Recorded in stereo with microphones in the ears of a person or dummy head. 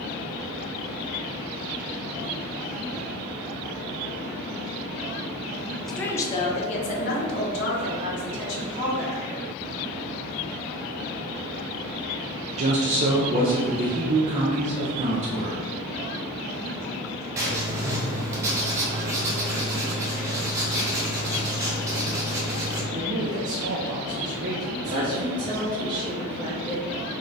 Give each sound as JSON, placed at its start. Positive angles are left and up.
{"t": 5.9, "sound": "a woman speaking", "side_deg": 0, "distance_m": 0.6}
{"t": 12.5, "sound": "a man speaking", "side_deg": -35, "distance_m": 0.5}
{"t": 17.4, "sound": "writing", "side_deg": -15, "distance_m": 0.7}
{"t": 22.9, "sound": "a man speaking", "side_deg": -55, "distance_m": 0.6}
{"t": 24.8, "sound": "a woman speaking", "side_deg": -25, "distance_m": 0.8}